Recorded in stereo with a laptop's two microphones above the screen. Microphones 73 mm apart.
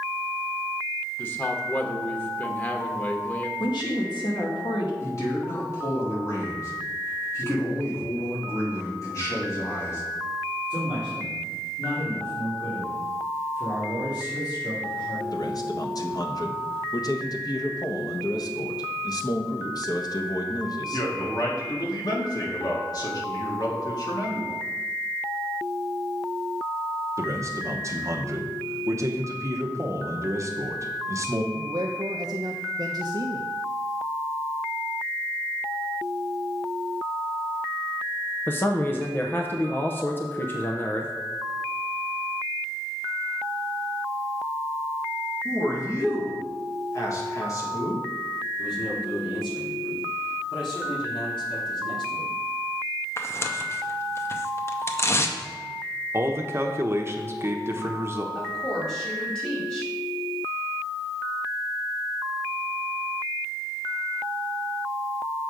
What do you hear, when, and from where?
1.2 s a man speaking: 25° left (ahead or behind), 1.2 m
3.6 s a woman speaking: 70° left (ahead or behind), 1.5 m
5.0 s a man speaking: 40° left (ahead or behind), 2.5 m
10.7 s a man speaking: 60° left (ahead or behind), 3 m
15.3 s a man speaking: 55° left (ahead or behind), 1.0 m
20.9 s a man speaking: 55° left (ahead or behind), 1.6 m
27.2 s a man speaking: 40° right (ahead or behind), 0.7 m
31.5 s a man speaking: 55° right (ahead or behind), 0.6 m
38.5 s a man speaking: 25° left (ahead or behind), 0.6 m
45.5 s a man speaking: 45° left (ahead or behind), 1.6 m
48.6 s a man speaking: 80° left, 2.5 m
53.2 s tearing paper: 35° left (ahead or behind), 0.5 m
56.1 s a man speaking: 30° right (ahead or behind), 0.8 m
58.4 s a woman speaking: 10° left (ahead or behind), 2 m